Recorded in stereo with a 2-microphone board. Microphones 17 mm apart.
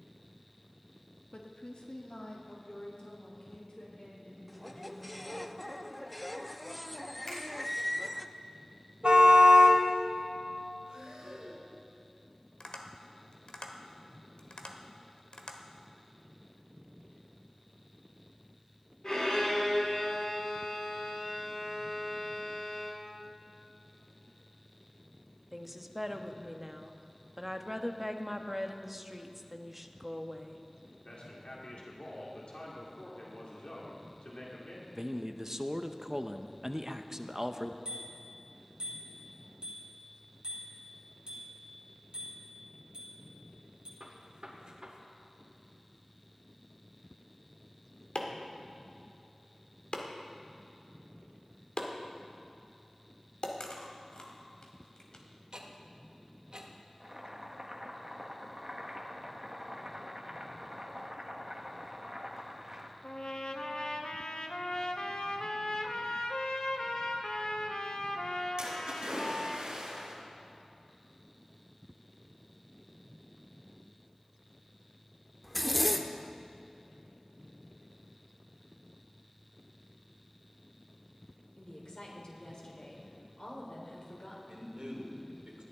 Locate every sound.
1.3 s a woman speaking: 65° left (ahead or behind), 1.1 m; by 5.5 s 45° left (ahead or behind), 3.5 m
4.5 s a squeak: centre (ahead or behind), 0.5 m
7.3 s a finger snap: 35° left (ahead or behind), 4 m
9.0 s a car horn: 80° right, 2 m
10.9 s breathing: 60° right (ahead or behind), 2.5 m
12.6 s tapping: 75° left (ahead or behind), 1.3 m
19.0 s a violin: 45° left (ahead or behind), 2.5 m
25.5 s a woman speaking: 15° right (ahead or behind), 0.9 m
31.1 s a man speaking: 75° left (ahead or behind), 2.5 m
35.0 s a man speaking: 30° right (ahead or behind), 0.7 m
37.9 s a bicycle bell: 55° right (ahead or behind), 6 m
44.0 s a gunshot: 55° right (ahead or behind), 2 m
48.1 s chopping: 80° left, 1.6 m
53.6 s chewing: 55° left (ahead or behind), 1.8 m
55.5 s ticking: 55° right (ahead or behind), 1.5 m
57.0 s boiling: 25° right (ahead or behind), 1.3 m
63.0 s a trumpet: 60° left (ahead or behind), 1.1 m
68.6 s a splash: 60° right (ahead or behind), 4.5 m
75.4 s a zipper: 5° left (ahead or behind), 0.8 m
81.6 s a woman speaking: 55° left (ahead or behind), 3.5 m
84.5 s a man speaking: 70° right (ahead or behind), 3.5 m